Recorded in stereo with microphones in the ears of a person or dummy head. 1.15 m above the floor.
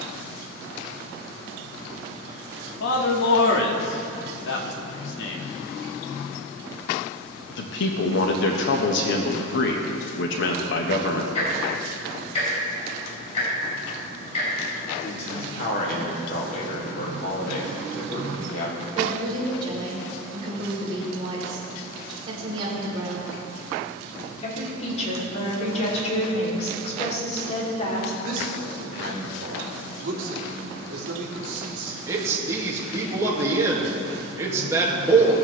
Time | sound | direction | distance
2.8 | a man speaking | 70° left (ahead or behind) | 1.7 m
7.5 | a man speaking | 65° left (ahead or behind) | 1.3 m
11.3 | ticking | 45° left (ahead or behind) | 4.5 m
15.0 | a man speaking | 50° left (ahead or behind) | 3 m
18.9 | a woman speaking | 30° right (ahead or behind) | 3.5 m
24.4 | a woman speaking | 40° left (ahead or behind) | 3 m
28.2 | a man speaking | 50° right (ahead or behind) | 3 m
32.1 | a man speaking | 15° right (ahead or behind) | 2 m